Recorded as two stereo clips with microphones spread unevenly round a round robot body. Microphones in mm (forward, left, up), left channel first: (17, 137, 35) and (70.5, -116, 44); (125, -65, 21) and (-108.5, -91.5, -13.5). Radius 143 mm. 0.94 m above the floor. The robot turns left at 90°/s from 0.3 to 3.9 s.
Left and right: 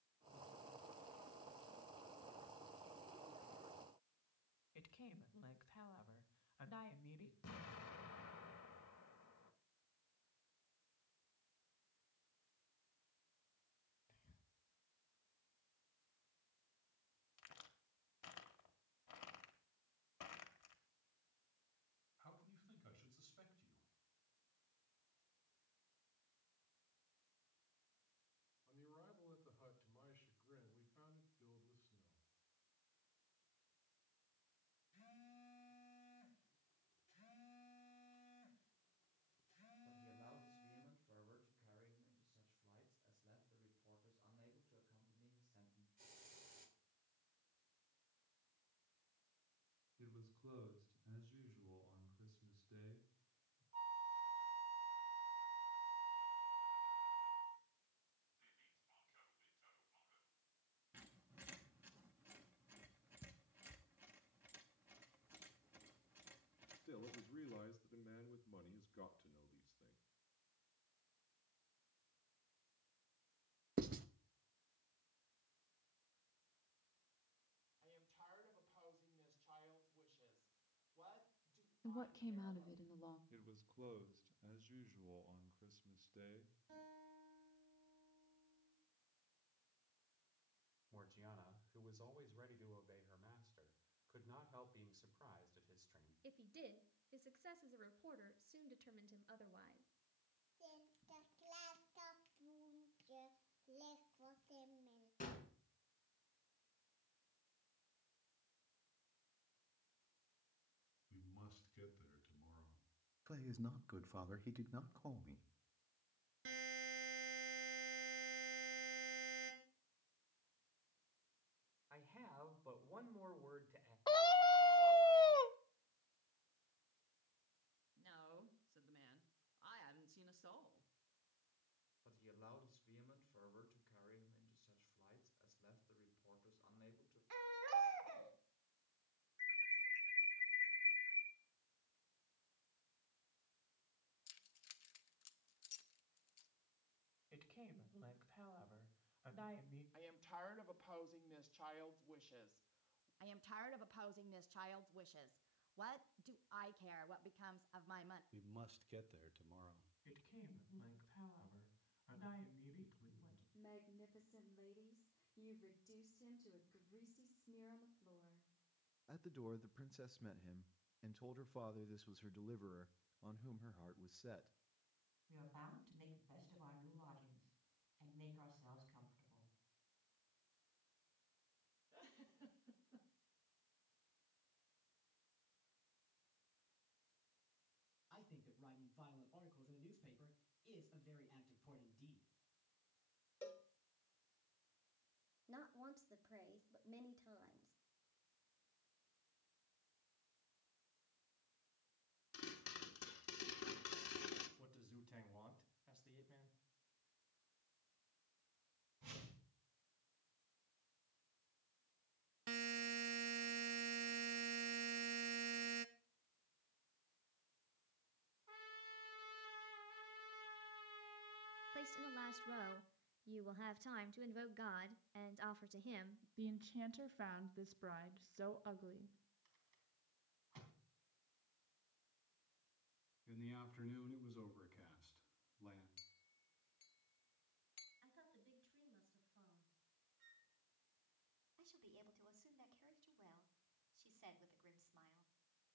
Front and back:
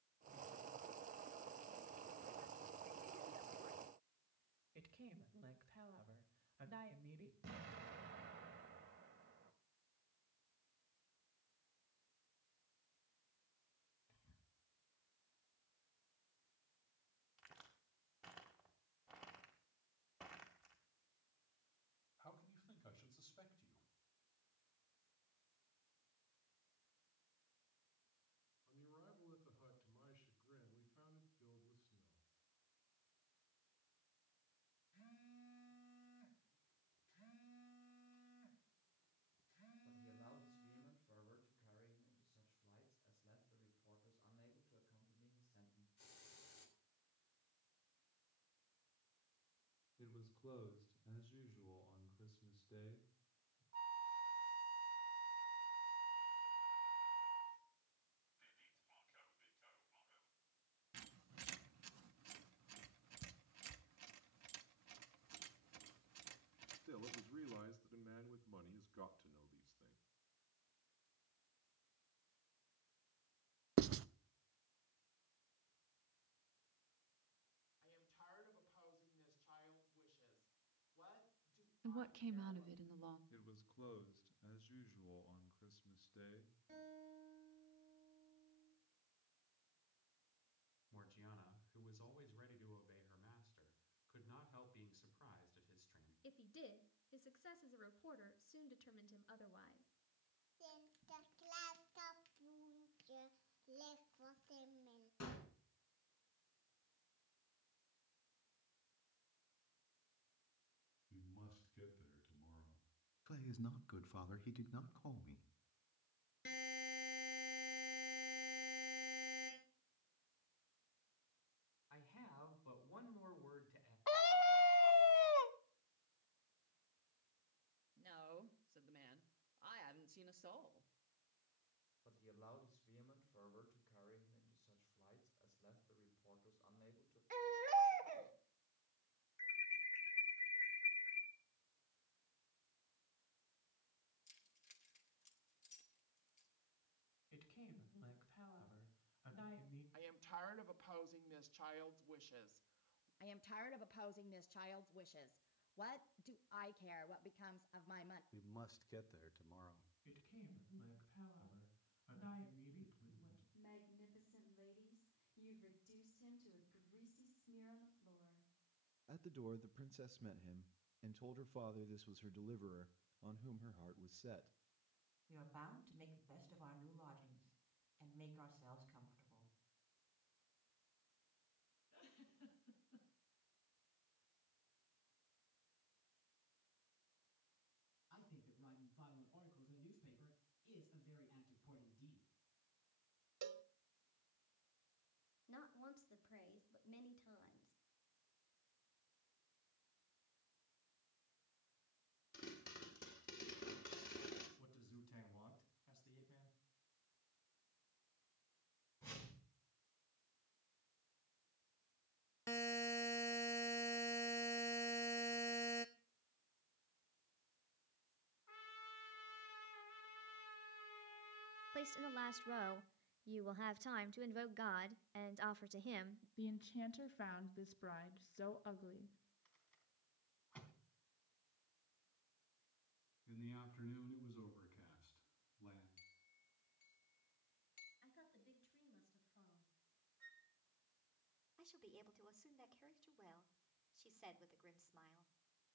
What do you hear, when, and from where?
4.8 s a woman speaking: 130° left, 1.3 m
7.4 s an explosion: 135° left, 1.0 m
14.1 s whispering: 45° left, 0.7 m
17.4 s a crack: 95° left, 1.7 m
22.2 s a man speaking: 65° right, 5.5 m
28.7 s a man speaking: 20° left, 9.5 m
34.9 s a phone buzzing: 40° left, 2.5 m
39.9 s a man speaking: 30° right, 4.5 m
46.0 s a hiss: 20° right, 4 m
50.0 s a man speaking: 65° right, 3.5 m
53.7 s a flute: 140° right, 0.7 m
58.4 s whispering: 80° right, 5.5 m
60.9 s a squeak: 160° right, 0.8 m
66.8 s a man speaking: 160° left, 1.0 m
73.8 s writing: 140° right, 0.5 m
77.8 s a woman speaking: 10° right, 8 m
81.8 s a woman speaking: straight behind, 1.1 m
83.3 s a man speaking: 20° right, 1.6 m
86.7 s a guitar: 115° right, 9.5 m
90.9 s a man speaking: 5° right, 3.5 m
96.2 s a woman speaking: 25° right, 1.7 m
100.6 s singing: 145° right, 1.2 m
105.2 s a gunshot: 40° left, 4 m
111.1 s a man speaking: 65° left, 4.5 m
113.3 s a man speaking: straight ahead, 1.3 m
116.5 s a buzzer: 40° right, 4 m
121.9 s a man speaking: 5° left, 3.5 m
124.1 s a scream: 30° left, 0.7 m
128.0 s a man speaking: 125° right, 1.4 m
132.1 s a man speaking: 60° left, 4 m
137.3 s a baby crying: 115° right, 2.5 m
139.4 s an alarm: 5° right, 6 m
144.3 s keys jangling: 75° left, 0.8 m
147.3 s a woman speaking: 5° left, 4 m
149.9 s a woman speaking: 165° right, 1.3 m
153.2 s a woman speaking: 50° right, 0.7 m
158.3 s a man speaking: 70° right, 0.8 m
160.1 s a woman speaking: 60° left, 6.5 m
163.5 s a woman speaking: 25° left, 3 m
169.1 s a man speaking: 170° right, 0.5 m
175.3 s a woman speaking: 90° right, 8.5 m
181.9 s a giggle: straight ahead, 8.5 m
188.1 s a man speaking: 15° left, 6 m
193.4 s a cowbell: 175° right, 0.8 m
195.5 s a woman speaking: straight ahead, 1.8 m
202.3 s a pop: 70° left, 1.8 m
204.6 s a man speaking: 5° left, 6 m
209.0 s a whoosh: 75° right, 8.5 m
212.5 s a buzzer: 75° right, 0.8 m
218.5 s a trumpet: 5° right, 4.5 m
221.7 s a woman speaking: 130° right, 0.6 m
226.4 s a woman speaking: 35° right, 1.1 m
229.4 s a rattle: 75° right, 4 m
233.3 s a man speaking: 10° left, 7 m
236.0 s a clink: 70° left, 1.8 m
238.0 s a woman speaking: 35° right, 7 m
240.2 s a flute: 75° right, 2.5 m
241.6 s a woman speaking: 85° right, 2.5 m